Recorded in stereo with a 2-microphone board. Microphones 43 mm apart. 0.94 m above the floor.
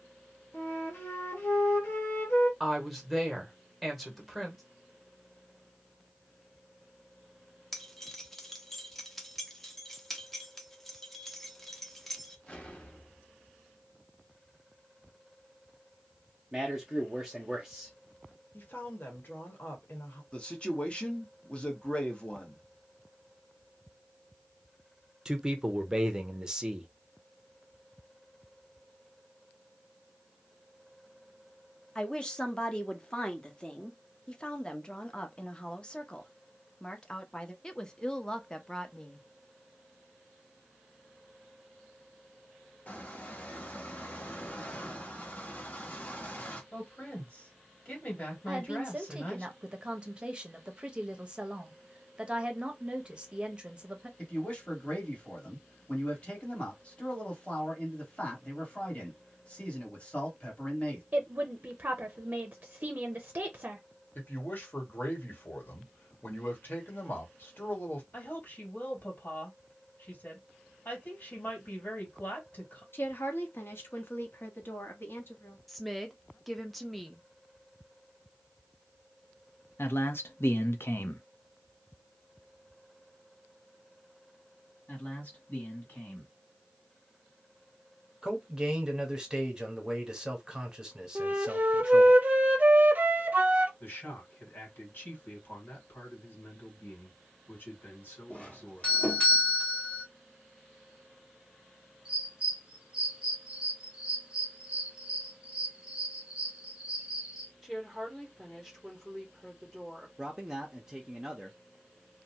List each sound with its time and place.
0.5 s a flute: 65° left (ahead or behind), 1.1 m
2.6 s a woman speaking: 5° left (ahead or behind), 1.2 m
7.7 s keys jangling: centre (ahead or behind), 0.7 m
12.5 s an explosion: 25° left (ahead or behind), 0.9 m
16.5 s a man speaking: 10° right (ahead or behind), 0.8 m
18.5 s a woman speaking: 55° left (ahead or behind), 1.3 m
20.3 s a man speaking: 25° left (ahead or behind), 1.0 m
25.2 s a man speaking: 15° right (ahead or behind), 0.6 m
31.9 s a woman speaking: 20° left (ahead or behind), 0.8 m
34.3 s a woman speaking: 25° left (ahead or behind), 0.7 m
37.6 s a woman speaking: 15° left (ahead or behind), 0.6 m
42.9 s a squeak: 35° left (ahead or behind), 0.9 m
46.7 s a woman speaking: 40° left (ahead or behind), 1.5 m
48.5 s a woman speaking: 20° right (ahead or behind), 0.8 m
54.2 s a man speaking: 30° left (ahead or behind), 1.6 m
61.1 s a woman speaking: 35° right (ahead or behind), 0.6 m
64.2 s a man speaking: 50° left (ahead or behind), 1.5 m
68.1 s a woman speaking: 50° left (ahead or behind), 1.7 m
72.9 s a woman speaking: 55° left (ahead or behind), 1.0 m
75.7 s a woman speaking: centre (ahead or behind), 0.6 m
79.8 s a man speaking: 65° left (ahead or behind), 0.7 m
84.9 s a man speaking: 45° left (ahead or behind), 1.9 m
88.2 s a man speaking: 10° right (ahead or behind), 1.2 m
91.2 s a flute: 40° right (ahead or behind), 0.5 m
93.8 s a man speaking: 50° left (ahead or behind), 1.6 m
98.3 s a doorbell: 30° left (ahead or behind), 1.3 m
102.0 s a bird: 25° right (ahead or behind), 0.9 m
107.6 s a woman speaking: 5° left (ahead or behind), 1.1 m
110.2 s a man speaking: 15° right (ahead or behind), 0.6 m